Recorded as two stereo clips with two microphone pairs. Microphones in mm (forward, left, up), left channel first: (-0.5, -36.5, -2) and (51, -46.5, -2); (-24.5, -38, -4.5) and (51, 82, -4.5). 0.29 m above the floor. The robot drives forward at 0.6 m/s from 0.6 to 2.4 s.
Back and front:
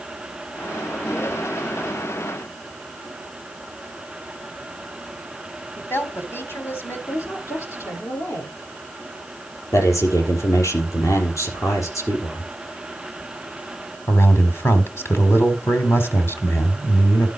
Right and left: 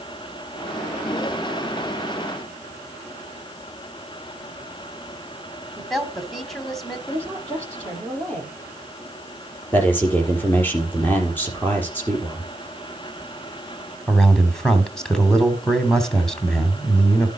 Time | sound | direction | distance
5.8 | a woman speaking | 150° left | 2.5 m
7.1 | a woman speaking | 155° left | 8 m
9.7 | a man speaking | 160° left | 6.5 m
14.1 | a man speaking | 150° left | 2.5 m